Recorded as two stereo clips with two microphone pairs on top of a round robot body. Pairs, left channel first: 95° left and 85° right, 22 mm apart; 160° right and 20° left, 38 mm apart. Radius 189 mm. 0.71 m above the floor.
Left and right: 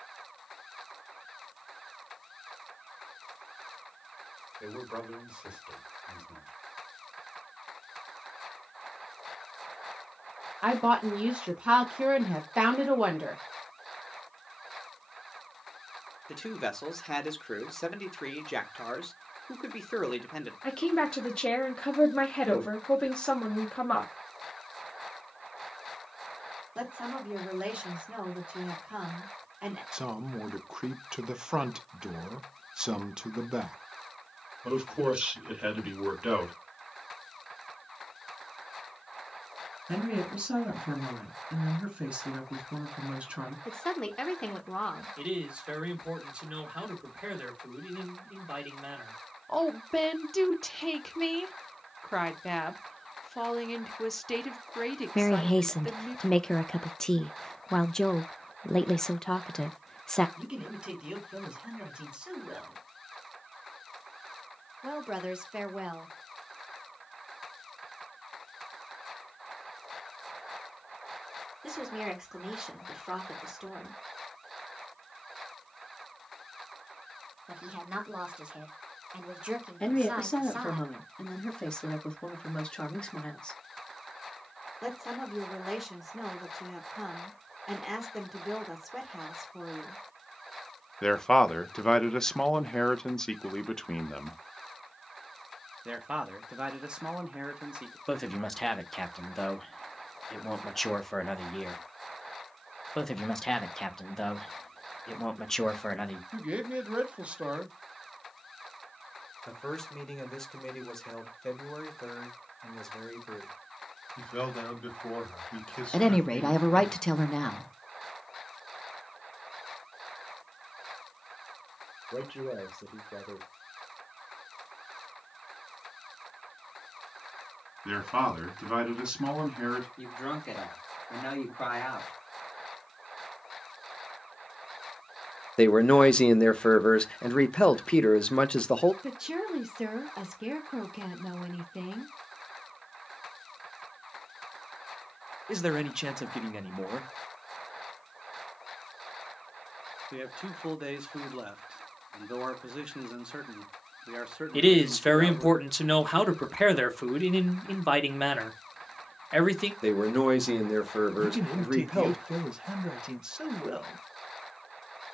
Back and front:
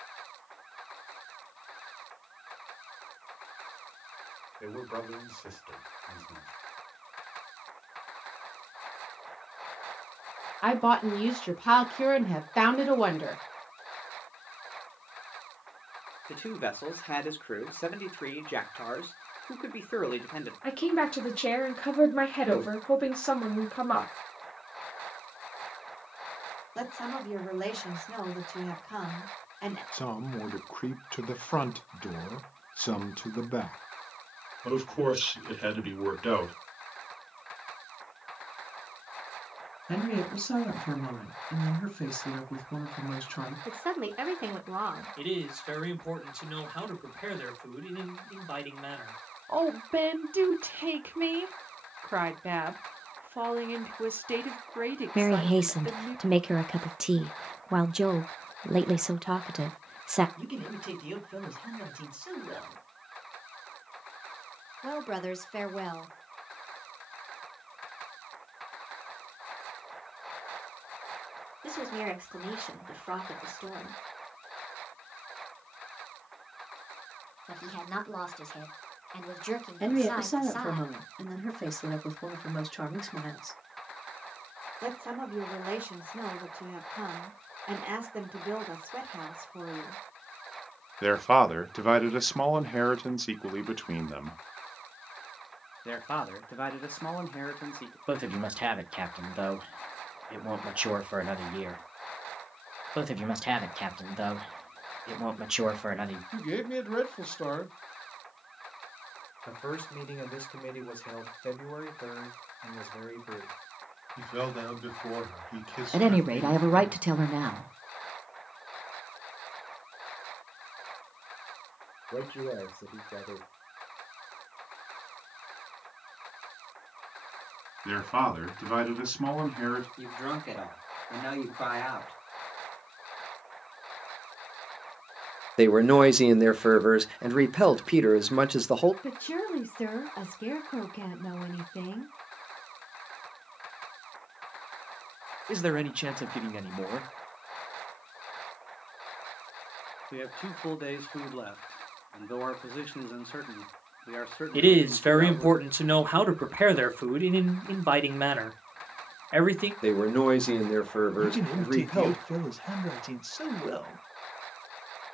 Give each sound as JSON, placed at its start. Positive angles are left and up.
{"t": 4.6, "sound": "a man speaking", "azimuth_deg": -55, "distance_m": 2.0}
{"t": 10.6, "sound": "a woman speaking", "azimuth_deg": -90, "distance_m": 0.7}
{"t": 16.3, "sound": "a man speaking", "azimuth_deg": 165, "distance_m": 0.9}
{"t": 20.6, "sound": "a woman speaking", "azimuth_deg": 135, "distance_m": 1.0}
{"t": 26.8, "sound": "a woman speaking", "azimuth_deg": -80, "distance_m": 1.8}
{"t": 29.9, "sound": "a man speaking", "azimuth_deg": -130, "distance_m": 0.7}
{"t": 34.6, "sound": "a man speaking", "azimuth_deg": -60, "distance_m": 2.0}
{"t": 39.9, "sound": "a woman speaking", "azimuth_deg": -95, "distance_m": 2.5}
{"t": 43.6, "sound": "a woman speaking", "azimuth_deg": 50, "distance_m": 0.9}
{"t": 45.2, "sound": "a man speaking", "azimuth_deg": -55, "distance_m": 1.6}
{"t": 49.5, "sound": "a woman speaking", "azimuth_deg": 20, "distance_m": 0.8}
{"t": 55.1, "sound": "a woman speaking", "azimuth_deg": 80, "distance_m": 0.5}
{"t": 60.4, "sound": "a man speaking", "azimuth_deg": -45, "distance_m": 2.0}
{"t": 64.8, "sound": "a woman speaking", "azimuth_deg": -80, "distance_m": 1.0}
{"t": 71.6, "sound": "a woman speaking", "azimuth_deg": -35, "distance_m": 1.3}
{"t": 77.5, "sound": "a woman speaking", "azimuth_deg": -90, "distance_m": 1.2}
{"t": 79.8, "sound": "a woman speaking", "azimuth_deg": 115, "distance_m": 1.5}
{"t": 84.8, "sound": "a woman speaking", "azimuth_deg": 0, "distance_m": 1.1}
{"t": 91.0, "sound": "a man speaking", "azimuth_deg": 110, "distance_m": 0.7}
{"t": 95.8, "sound": "a man speaking", "azimuth_deg": -120, "distance_m": 0.7}
{"t": 98.1, "sound": "a man speaking", "azimuth_deg": 35, "distance_m": 0.9}
{"t": 103.0, "sound": "a man speaking", "azimuth_deg": 70, "distance_m": 0.9}
{"t": 106.3, "sound": "a man speaking", "azimuth_deg": -100, "distance_m": 1.0}
{"t": 109.5, "sound": "a man speaking", "azimuth_deg": 155, "distance_m": 1.3}
{"t": 114.2, "sound": "a man speaking", "azimuth_deg": 90, "distance_m": 2.0}
{"t": 115.9, "sound": "a woman speaking", "azimuth_deg": 50, "distance_m": 0.8}
{"t": 122.1, "sound": "a man speaking", "azimuth_deg": -165, "distance_m": 1.0}
{"t": 127.8, "sound": "a man speaking", "azimuth_deg": -45, "distance_m": 2.5}
{"t": 130.0, "sound": "a man speaking", "azimuth_deg": 100, "distance_m": 1.7}
{"t": 135.6, "sound": "a man speaking", "azimuth_deg": 90, "distance_m": 0.6}
{"t": 139.0, "sound": "a woman speaking", "azimuth_deg": -145, "distance_m": 0.7}
{"t": 145.5, "sound": "a man speaking", "azimuth_deg": -30, "distance_m": 0.8}
{"t": 150.1, "sound": "a man speaking", "azimuth_deg": -125, "distance_m": 0.9}
{"t": 154.5, "sound": "a man speaking", "azimuth_deg": 5, "distance_m": 0.7}
{"t": 159.8, "sound": "a man speaking", "azimuth_deg": -150, "distance_m": 1.0}
{"t": 161.2, "sound": "a man speaking", "azimuth_deg": -75, "distance_m": 0.8}